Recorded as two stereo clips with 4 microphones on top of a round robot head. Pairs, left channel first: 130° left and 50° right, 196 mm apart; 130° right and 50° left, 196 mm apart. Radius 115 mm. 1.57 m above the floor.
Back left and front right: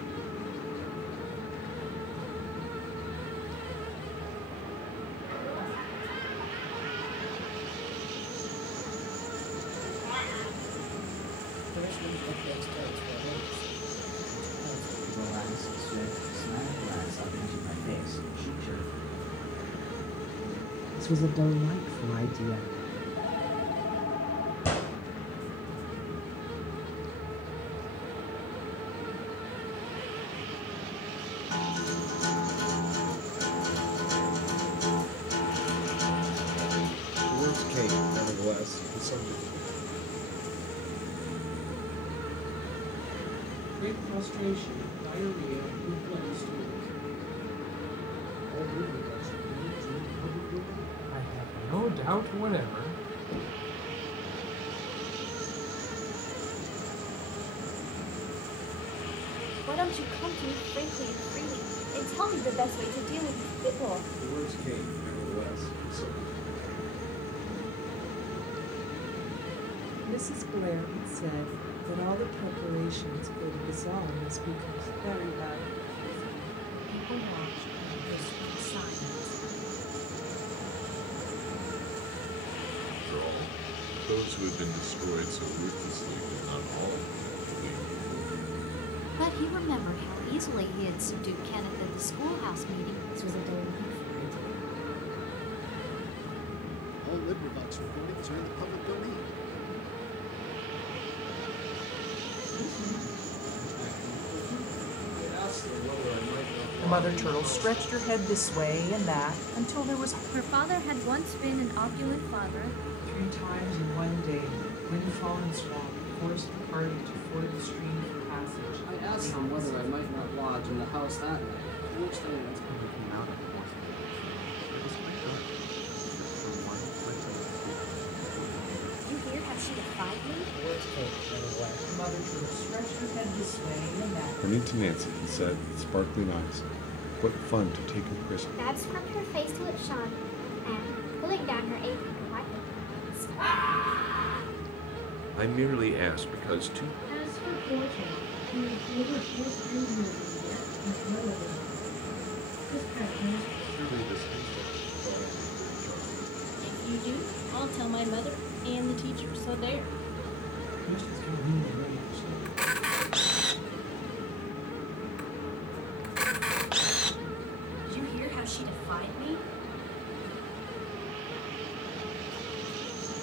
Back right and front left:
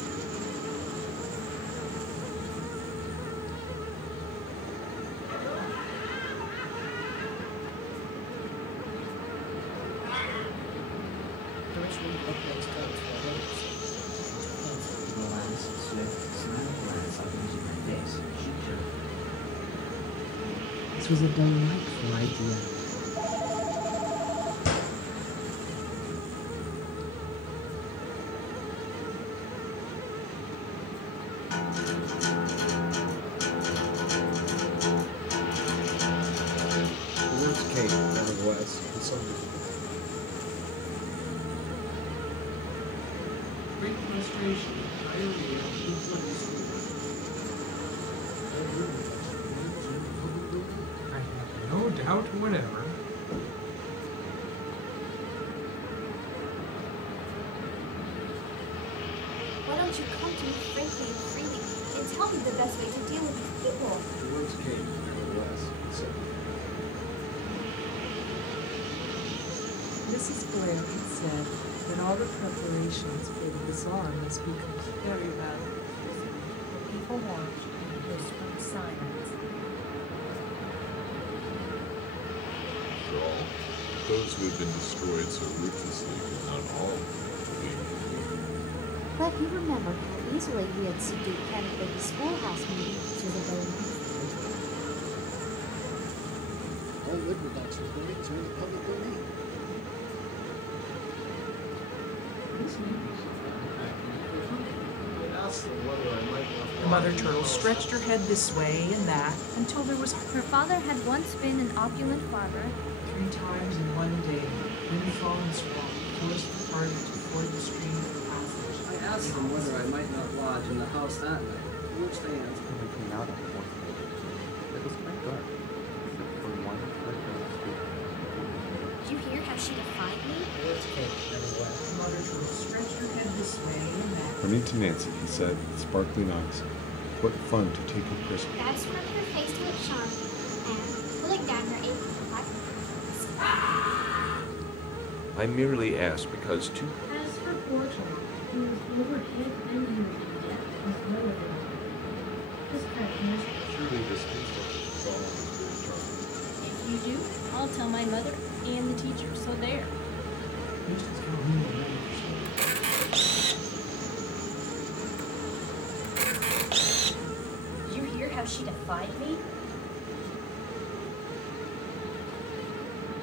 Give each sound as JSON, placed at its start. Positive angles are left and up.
{"t": 5.2, "sound": "laughter", "azimuth_deg": -120, "distance_m": 6.5}
{"t": 10.0, "sound": "a cat meowing", "azimuth_deg": -135, "distance_m": 5.0}
{"t": 11.7, "sound": "a man speaking", "azimuth_deg": -100, "distance_m": 1.9}
{"t": 15.1, "sound": "a man speaking", "azimuth_deg": -125, "distance_m": 4.0}
{"t": 20.9, "sound": "a woman speaking", "azimuth_deg": -160, "distance_m": 0.7}
{"t": 23.0, "sound": "a phone ringing", "azimuth_deg": 130, "distance_m": 1.1}
{"t": 24.6, "sound": "a gunshot", "azimuth_deg": -155, "distance_m": 3.5}
{"t": 31.5, "sound": "a guitar", "azimuth_deg": -125, "distance_m": 5.0}
{"t": 37.3, "sound": "a man speaking", "azimuth_deg": 5, "distance_m": 1.5}
{"t": 43.8, "sound": "a woman speaking", "azimuth_deg": -120, "distance_m": 7.0}
{"t": 48.5, "sound": "a man speaking", "azimuth_deg": -125, "distance_m": 7.5}
{"t": 51.1, "sound": "a man speaking", "azimuth_deg": 20, "distance_m": 1.3}
{"t": 53.3, "sound": "knocking", "azimuth_deg": 165, "distance_m": 0.8}
{"t": 59.7, "sound": "a woman speaking", "azimuth_deg": 45, "distance_m": 1.8}
{"t": 64.2, "sound": "a man speaking", "azimuth_deg": -145, "distance_m": 8.0}
{"t": 70.1, "sound": "a woman speaking", "azimuth_deg": -110, "distance_m": 1.2}
{"t": 75.0, "sound": "a woman speaking", "azimuth_deg": -130, "distance_m": 1.4}
{"t": 76.7, "sound": "a woman speaking", "azimuth_deg": -45, "distance_m": 1.9}
{"t": 82.9, "sound": "a man speaking", "azimuth_deg": -85, "distance_m": 1.1}
{"t": 89.2, "sound": "a woman speaking", "azimuth_deg": 130, "distance_m": 0.9}
{"t": 93.1, "sound": "a woman speaking", "azimuth_deg": -15, "distance_m": 1.5}
{"t": 97.0, "sound": "a man speaking", "azimuth_deg": 100, "distance_m": 0.7}
{"t": 102.5, "sound": "a man speaking", "azimuth_deg": -120, "distance_m": 5.5}
{"t": 105.2, "sound": "a man speaking", "azimuth_deg": -115, "distance_m": 5.0}
{"t": 106.8, "sound": "a woman speaking", "azimuth_deg": -155, "distance_m": 1.2}
{"t": 110.3, "sound": "a woman speaking", "azimuth_deg": -90, "distance_m": 0.7}
{"t": 113.1, "sound": "a woman speaking", "azimuth_deg": -135, "distance_m": 5.0}
{"t": 118.9, "sound": "a man speaking", "azimuth_deg": 15, "distance_m": 3.5}
{"t": 122.7, "sound": "a man speaking", "azimuth_deg": -45, "distance_m": 1.0}
{"t": 129.0, "sound": "a woman speaking", "azimuth_deg": -130, "distance_m": 1.0}
{"t": 130.6, "sound": "a man speaking", "azimuth_deg": -160, "distance_m": 2.0}
{"t": 131.9, "sound": "a woman speaking", "azimuth_deg": -150, "distance_m": 8.0}
{"t": 134.4, "sound": "a man speaking", "azimuth_deg": 180, "distance_m": 0.6}
{"t": 138.6, "sound": "a woman speaking", "azimuth_deg": 50, "distance_m": 2.0}
{"t": 143.4, "sound": "a scream", "azimuth_deg": -140, "distance_m": 5.0}
{"t": 145.4, "sound": "a man speaking", "azimuth_deg": -40, "distance_m": 1.0}
{"t": 147.1, "sound": "a woman speaking", "azimuth_deg": -150, "distance_m": 6.5}
{"t": 153.5, "sound": "a man speaking", "azimuth_deg": -85, "distance_m": 1.9}
{"t": 156.6, "sound": "a woman speaking", "azimuth_deg": -170, "distance_m": 1.3}
{"t": 160.9, "sound": "a man speaking", "azimuth_deg": -110, "distance_m": 3.5}
{"t": 162.4, "sound": "a camera shutter", "azimuth_deg": 30, "distance_m": 0.6}
{"t": 167.9, "sound": "a woman speaking", "azimuth_deg": -40, "distance_m": 3.0}